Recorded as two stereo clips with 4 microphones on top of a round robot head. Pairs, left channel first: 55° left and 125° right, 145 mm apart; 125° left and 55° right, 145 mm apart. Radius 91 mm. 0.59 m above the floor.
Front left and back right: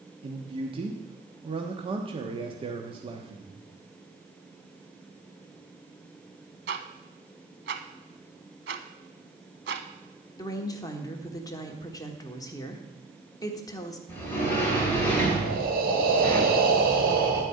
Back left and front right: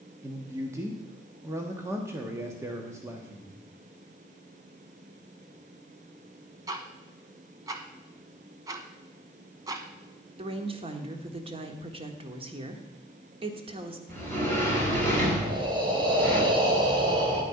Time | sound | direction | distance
0.2 | a man speaking | 115° right | 1.2 m
6.7 | ticking | 120° right | 0.8 m
10.4 | a woman speaking | 10° right | 1.4 m
14.1 | a sliding door | 20° right | 6 m
15.4 | breathing | 115° right | 2.5 m